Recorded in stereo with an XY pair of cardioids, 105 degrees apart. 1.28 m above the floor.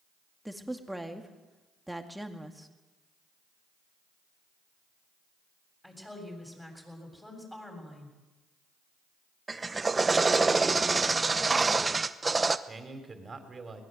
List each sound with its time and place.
0.5 s a woman speaking: 5° right, 2.5 m
5.8 s a woman speaking: 5° left, 7.5 m
9.5 s a drill: 25° right, 0.9 m
12.7 s a man speaking: 30° right, 4 m